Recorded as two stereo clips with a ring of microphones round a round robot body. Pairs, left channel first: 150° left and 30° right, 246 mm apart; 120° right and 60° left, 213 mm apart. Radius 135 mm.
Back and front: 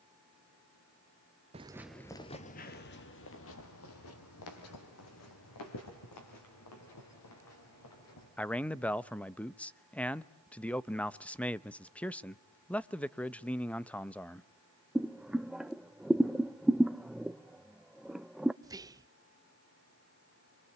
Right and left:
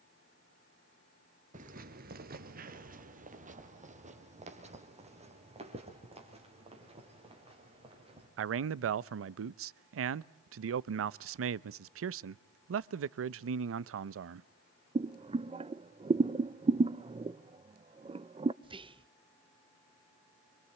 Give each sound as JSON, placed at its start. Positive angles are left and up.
{"t": 1.5, "sound": "footsteps", "azimuth_deg": 20, "distance_m": 1.0}
{"t": 8.4, "sound": "a man speaking", "azimuth_deg": 65, "distance_m": 0.6}
{"t": 14.9, "sound": "boiling", "azimuth_deg": 55, "distance_m": 0.6}
{"t": 18.6, "sound": "whispering", "azimuth_deg": 25, "distance_m": 0.7}